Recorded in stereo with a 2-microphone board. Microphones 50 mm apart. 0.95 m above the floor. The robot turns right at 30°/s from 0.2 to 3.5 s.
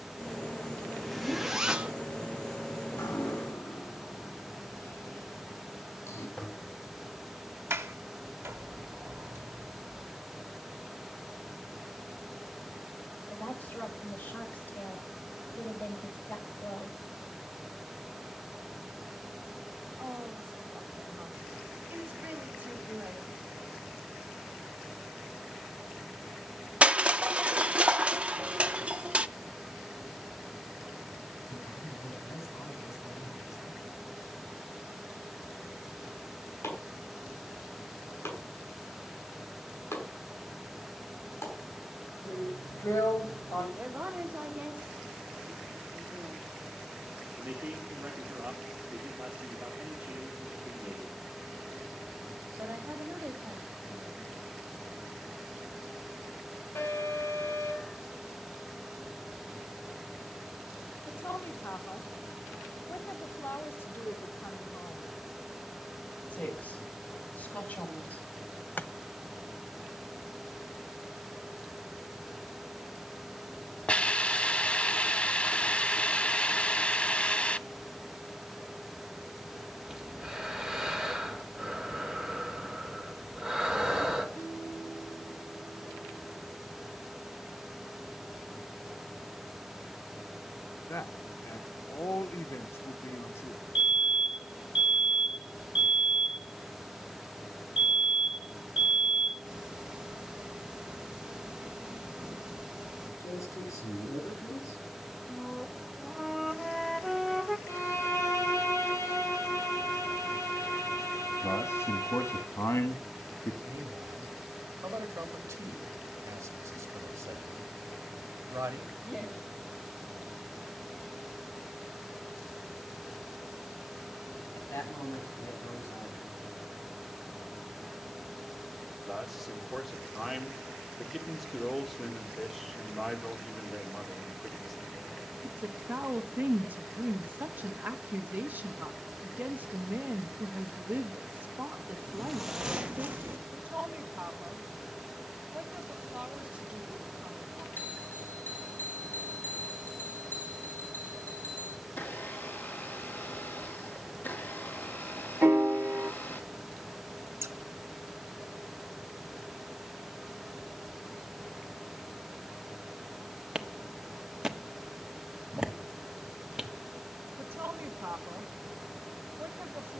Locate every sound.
0.9 s a zipper: 175° left, 0.8 m; by 2.0 s 155° right, 0.8 m
2.8 s dripping: 80° left, 3 m; by 6.3 s 60° left (ahead or behind), 3 m
6.4 s a toilet flushing: 10° left (ahead or behind), 2.5 m
7.7 s a sliding door: 55° right (ahead or behind), 0.9 m
13.3 s a woman speaking: 30° left (ahead or behind), 5 m
20.0 s a woman speaking: 40° right (ahead or behind), 3 m
26.8 s crushing: 25° right (ahead or behind), 0.5 m
31.5 s a man speaking: 70° left (ahead or behind), 9.5 m
36.6 s chopping: 55° left (ahead or behind), 7.5 m
42.2 s a drill: 70° left (ahead or behind), 6 m
43.7 s a woman speaking: 35° right (ahead or behind), 2 m
47.4 s a man speaking: 35° right (ahead or behind), 2.5 m
52.6 s a woman speaking: 45° right (ahead or behind), 2.5 m
56.8 s an alarm: 50° left (ahead or behind), 9.5 m
61.1 s a woman speaking: 45° left (ahead or behind), 0.9 m
66.3 s a woman speaking: 25° left (ahead or behind), 5 m
68.8 s chopping: 35° left (ahead or behind), 0.7 m
73.9 s a hiss: 25° left (ahead or behind), 0.8 m
79.8 s breathing: 15° right (ahead or behind), 4.5 m
84.3 s a guitar: 75° left (ahead or behind), 9 m
90.9 s a man speaking: 55° left (ahead or behind), 0.7 m
93.8 s a fire alarm: 25° right (ahead or behind), 5 m
99.4 s ticking: 20° right (ahead or behind), 2.5 m
103.2 s a man speaking: 80° left, 9.5 m
105.3 s a flute: 5° right (ahead or behind), 1.1 m
107.7 s a violin: 85° left, 4.5 m
111.4 s a man speaking: 65° left (ahead or behind), 1.6 m
113.7 s a man speaking: 75° right (ahead or behind), 1.6 m
119.0 s laughter: centre (ahead or behind), 2.5 m
124.5 s a man speaking: 50° left (ahead or behind), 8.5 m
129.1 s a man speaking: 5° right (ahead or behind), 2 m
135.4 s a woman speaking: 35° right (ahead or behind), 1.4 m
142.1 s footsteps: centre (ahead or behind), 1.9 m; by 143.4 s 45° right (ahead or behind), 1.6 m
143.5 s a woman speaking: 30° right (ahead or behind), 1.9 m
147.8 s a bell: 40° left (ahead or behind), 2.5 m
151.8 s a blender: 35° left (ahead or behind), 1.6 m
155.4 s a piano: 45° right (ahead or behind), 0.8 m
157.4 s scissors: 65° right (ahead or behind), 1.0 m
163.6 s a clap: 15° right (ahead or behind), 1.2 m
167.4 s a woman speaking: 45° right (ahead or behind), 1.3 m